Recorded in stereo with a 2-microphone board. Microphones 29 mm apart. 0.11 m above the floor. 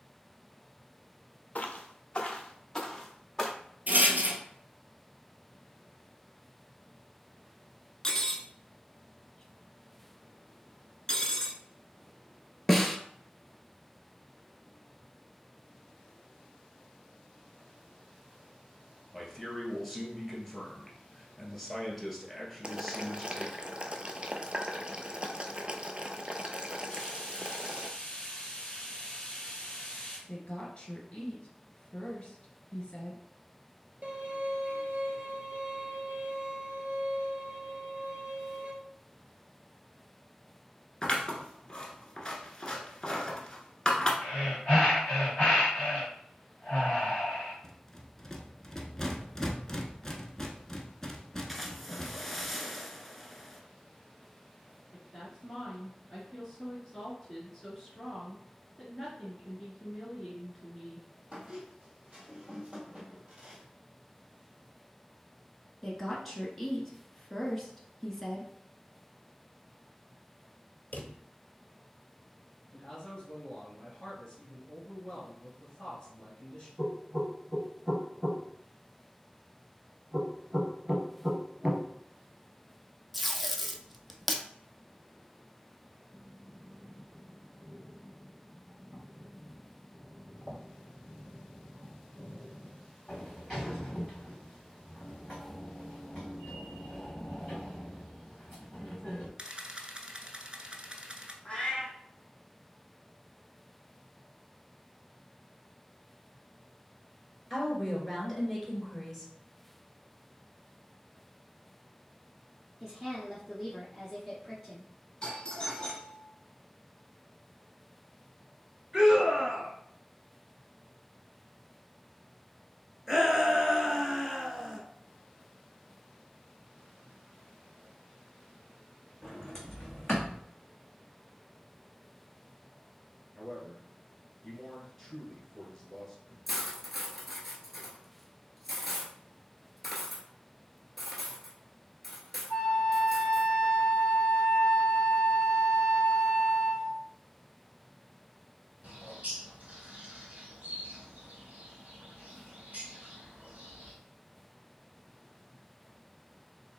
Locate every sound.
1.6 s footsteps: 45° left (ahead or behind), 1.0 m; by 3.5 s 5° left (ahead or behind), 1.6 m
3.9 s a rattle: 65° right (ahead or behind), 0.9 m
8.0 s cutlery clinking: 20° left (ahead or behind), 0.7 m
12.7 s a snare drum: 5° left (ahead or behind), 0.7 m
19.1 s a man speaking: centre (ahead or behind), 1.6 m
22.6 s boiling: 35° right (ahead or behind), 0.5 m
26.9 s frying: 30° left (ahead or behind), 2.5 m
30.3 s a woman speaking: 35° left (ahead or behind), 1.5 m
34.0 s a violin: 50° right (ahead or behind), 1.2 m
41.0 s scissors: 20° left (ahead or behind), 0.9 m
44.2 s breathing: 20° left (ahead or behind), 2.5 m
47.6 s a rattle: 15° left (ahead or behind), 0.8 m
51.5 s a splash: centre (ahead or behind), 0.7 m
54.9 s a woman speaking: 5° left (ahead or behind), 1.8 m
61.3 s a squeak: 35° right (ahead or behind), 1.8 m
65.8 s a woman speaking: centre (ahead or behind), 1.1 m
70.9 s a drawer: 60° left (ahead or behind), 0.7 m
72.7 s a man speaking: 25° left (ahead or behind), 1.8 m
76.8 s knocking: 30° right (ahead or behind), 1.6 m
83.1 s tape being pulled: centre (ahead or behind), 0.6 m
86.1 s breathing: 30° right (ahead or behind), 1.8 m
93.1 s a sliding door: 10° left (ahead or behind), 2.5 m
99.4 s a camera shutter: 30° right (ahead or behind), 0.7 m
101.5 s a cat meowing: 30° left (ahead or behind), 2.5 m
107.5 s a woman speaking: centre (ahead or behind), 1.9 m
112.8 s a woman speaking: 5° left (ahead or behind), 1.9 m
115.2 s a doorbell: 20° left (ahead or behind), 1.7 m
118.9 s a scream: 10° right (ahead or behind), 1.5 m
123.1 s a shout: 10° right (ahead or behind), 1.1 m
129.2 s a sliding door: 5° left (ahead or behind), 1.3 m
133.3 s a man speaking: 5° left (ahead or behind), 1.7 m
136.5 s cutlery clinking: centre (ahead or behind), 1.2 m
142.5 s a flute: 20° left (ahead or behind), 2 m
148.8 s a bird: 50° right (ahead or behind), 1.8 m